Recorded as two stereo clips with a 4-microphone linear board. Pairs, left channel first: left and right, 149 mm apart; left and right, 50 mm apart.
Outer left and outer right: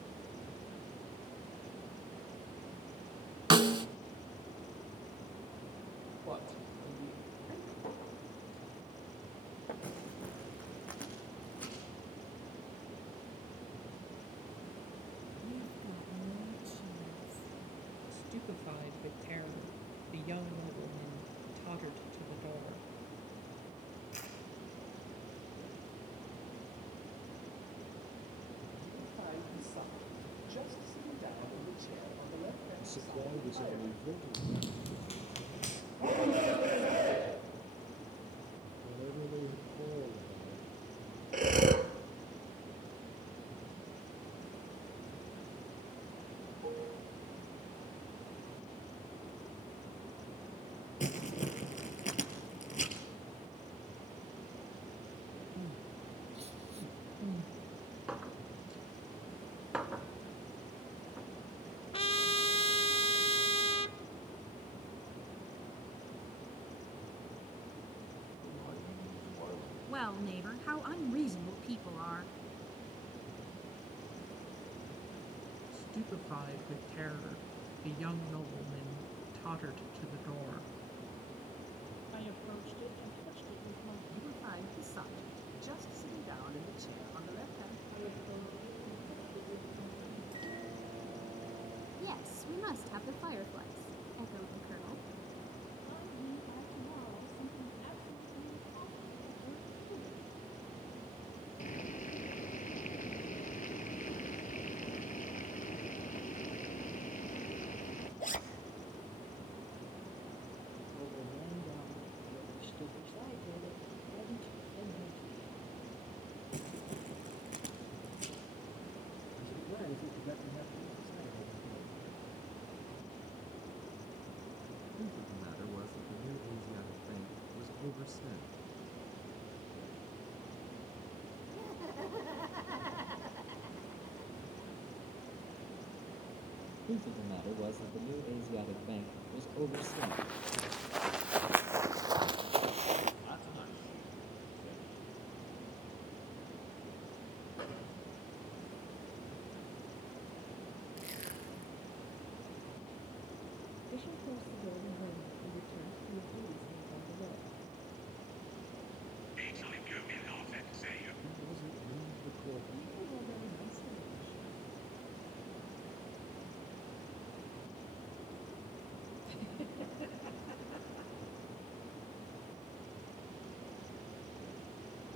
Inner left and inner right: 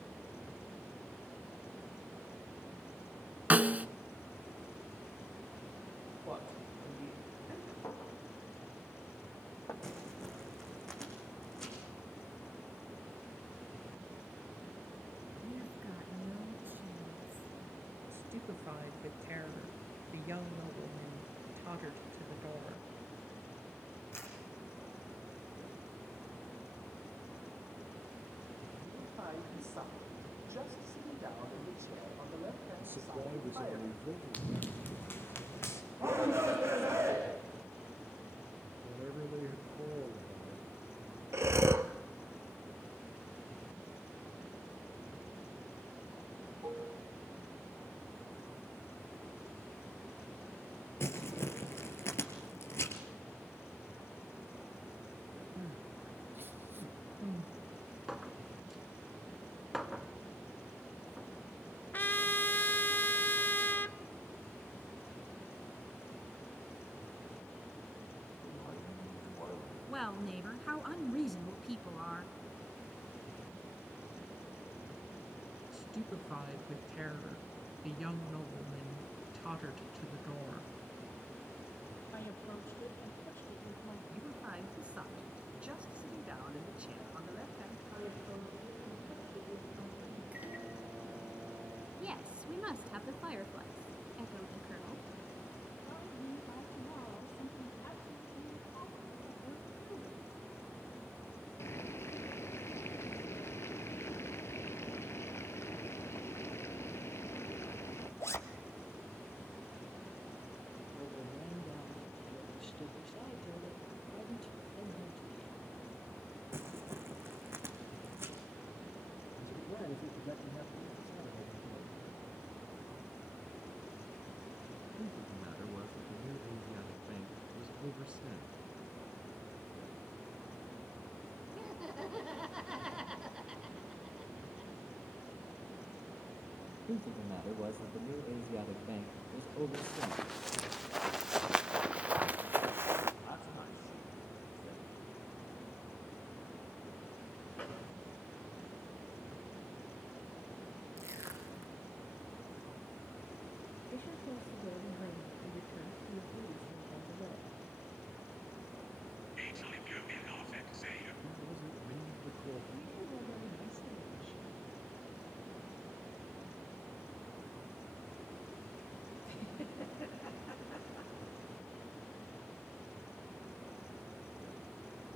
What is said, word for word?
Stupefied with terror, the young nobleman tottered to the door. He suffered, just sitting down in the chair on the left-hand side. The boy was only very whatever they had called him. Well, neighbor, how unreasonable people are. Stupefied with terror, the young nobleman tottered to the door. I approached it and touched it with my hand. You will find his son, just sitting down in the chair on the left-hand side. I approached it and touched it with my hand. Yes, we must have the fireflies, echoed the colonel. I'll be by tomorrow something absolutely impossible. The truth of the matter was that the New Asiatic Bank was overspent. The truth of the matter was that the New Asiatic Bank was overspent. That's a nice sheet. Bishop closed the door behind him and returned to his duties on the way. Anytime you in office, say you. Who was it read the coffee? We can all very nice things.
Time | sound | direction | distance
3.5 | a snare drum | 35° right (ahead or behind) | 0.7 m
6.2 | a man speaking | 25° right (ahead or behind) | 8.5 m
7.8 | a clink | 75° left (ahead or behind) | 4 m
9.8 | crumpling | 10° left (ahead or behind) | 7 m
15.4 | a woman speaking | 40° right (ahead or behind) | 2 m
18.1 | a woman speaking | 55° right (ahead or behind) | 1.8 m
24.1 | a camera shutter | 55° left (ahead or behind) | 7 m
28.8 | a man speaking | 65° right (ahead or behind) | 4.5 m
32.8 | a man speaking | 45° right (ahead or behind) | 2.5 m
34.3 | running footsteps | 30° left (ahead or behind) | 3 m
36.0 | a shout | 60° right (ahead or behind) | 9.5 m
38.6 | a man speaking | 45° right (ahead or behind) | 1.9 m
41.3 | breathing | 70° right (ahead or behind) | 1.1 m
46.6 | dishes clattering | 80° right | 7 m
51.0 | crumpling | 60° left (ahead or behind) | 2.5 m
55.6 | crying | 45° right (ahead or behind) | 1.5 m
58.1 | a clink | 5° right (ahead or behind) | 1.2 m
61.9 | a trumpet | 40° left (ahead or behind) | 0.7 m
68.4 | a man speaking | 50° left (ahead or behind) | 7.5 m
69.9 | a woman speaking | centre (ahead or behind) | 1.2 m
75.7 | a woman speaking | 5° right (ahead or behind) | 1.2 m
82.1 | a woman speaking | 50° left (ahead or behind) | 4 m
84.1 | a man speaking | 25° right (ahead or behind) | 1.4 m
87.9 | a woman speaking | 50° right (ahead or behind) | 9 m
90.3 | a microwave | 35° right (ahead or behind) | 2.5 m
92.0 | a woman speaking | 25° right (ahead or behind) | 1.1 m
95.9 | a woman speaking | 60° left (ahead or behind) | 4 m
101.6 | boiling | 65° left (ahead or behind) | 0.7 m
108.2 | a zipper | 65° left (ahead or behind) | 1.2 m
110.9 | a man speaking | 10° left (ahead or behind) | 4 m
116.5 | crumpling | 60° right (ahead or behind) | 2.5 m
119.4 | a man speaking | 75° left (ahead or behind) | 4.5 m
125.0 | a man speaking | 25° right (ahead or behind) | 1.2 m
131.6 | laughter | 15° right (ahead or behind) | 1.5 m
136.9 | a man speaking | 45° right (ahead or behind) | 2.5 m
139.7 | running footsteps | 15° left (ahead or behind) | 1.7 m
143.2 | a man speaking | 65° left (ahead or behind) | 5 m
147.6 | a gunshot | 30° left (ahead or behind) | 7 m
151.0 | crushing | 75° right (ahead or behind) | 3.5 m
153.9 | a woman speaking | 40° left (ahead or behind) | 2.0 m
159.4 | whispering | 5° left (ahead or behind) | 2.5 m
161.2 | a man speaking | 35° right (ahead or behind) | 1.2 m
162.7 | a woman speaking | 15° left (ahead or behind) | 3.5 m
169.2 | a giggle | 40° left (ahead or behind) | 7.5 m